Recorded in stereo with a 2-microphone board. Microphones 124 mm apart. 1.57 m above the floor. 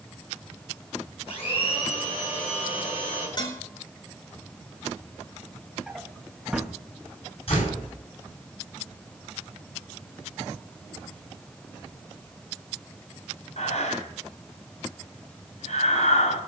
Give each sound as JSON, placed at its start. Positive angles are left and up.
{"t": 1.3, "sound": "a blender", "side_deg": 45, "distance_m": 8.5}
{"t": 3.4, "sound": "dishes clattering", "side_deg": 35, "distance_m": 4.0}
{"t": 5.9, "sound": "a drawer", "side_deg": -5, "distance_m": 0.9}
{"t": 7.5, "sound": "a door slam", "side_deg": 50, "distance_m": 8.0}
{"t": 13.6, "sound": "breathing", "side_deg": 65, "distance_m": 4.5}